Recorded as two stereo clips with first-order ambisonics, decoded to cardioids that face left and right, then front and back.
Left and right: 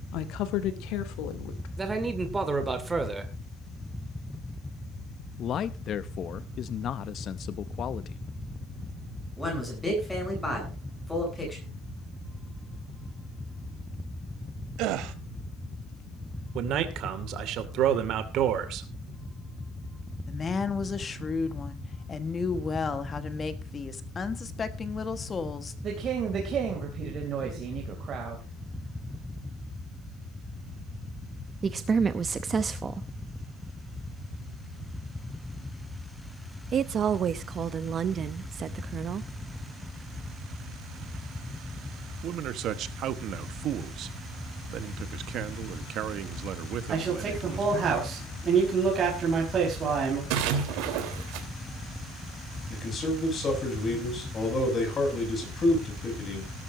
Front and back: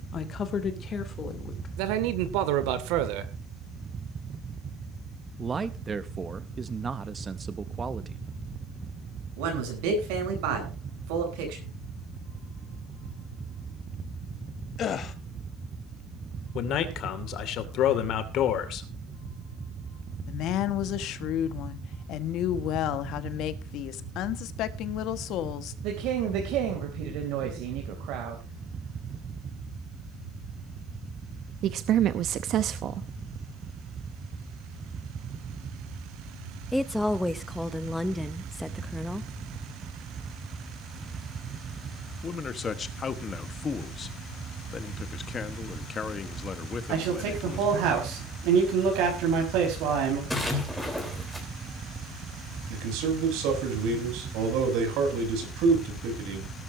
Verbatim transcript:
I covered it carefully with... That I needn't bother about further. Light, therefore, is not a sensible quality. One was a big family Bible, full of pictures. Ugh. When night comes, I shall throw them outdoors. The man was a shrewd one, and knew well how to make these unsuspecting little souls... The king, the king, repeated a noisy and eager crowd. The experiment was successful. It's always cold in London, said the colonel. Women are such out-and-out fools. Then he took his candle and carrying his letter with him. I shall take the whole house, and you can look after my place while I am... The conservative suffrage leaders, although they heartily disapproved of picketing,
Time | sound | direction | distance
0.1 | a woman speaking | 60° left | 1.9 m
1.8 | a man speaking | 170° right | 2 m
5.4 | a man speaking | 120° left | 0.6 m
9.4 | a man speaking | 175° left | 9 m
14.8 | a gasp | 60° right | 1.5 m
16.6 | a man speaking | 45° right | 2.5 m
20.3 | a woman speaking | 25° left | 1.4 m
25.8 | a woman speaking | 150° right | 3 m
31.6 | a woman speaking | 155° right | 0.8 m
36.7 | a woman speaking | 85° right | 0.7 m
42.2 | a man speaking | 60° right | 1.2 m
46.9 | a man speaking | 155° right | 5 m
50.3 | a splash | 90° right | 3.5 m
52.7 | a man speaking | 160° left | 7 m